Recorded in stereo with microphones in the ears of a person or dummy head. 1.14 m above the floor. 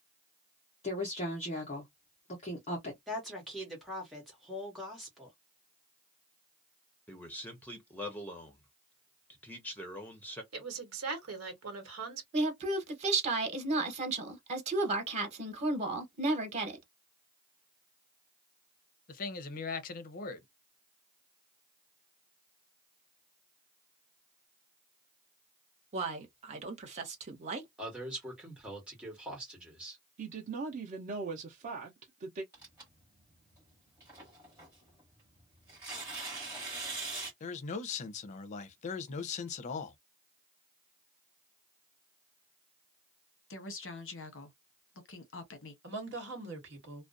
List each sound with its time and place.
0.8 s a woman speaking: 35° left (ahead or behind), 0.7 m
3.1 s a woman speaking: centre (ahead or behind), 1.1 m
7.1 s a man speaking: 10° left (ahead or behind), 0.5 m
10.5 s a woman speaking: 80° right, 1.2 m
12.3 s a woman speaking: 35° right (ahead or behind), 0.9 m
19.1 s a man speaking: 45° left (ahead or behind), 0.6 m
25.9 s a woman speaking: 35° right (ahead or behind), 0.7 m
27.8 s a man speaking: 10° right (ahead or behind), 1.3 m
30.2 s a woman speaking: 45° right (ahead or behind), 0.6 m
32.5 s tearing paper: 10° right (ahead or behind), 1.2 m
37.4 s a man speaking: 40° left (ahead or behind), 0.5 m
43.5 s a woman speaking: 60° left (ahead or behind), 0.8 m
45.8 s a woman speaking: 60° right (ahead or behind), 1.2 m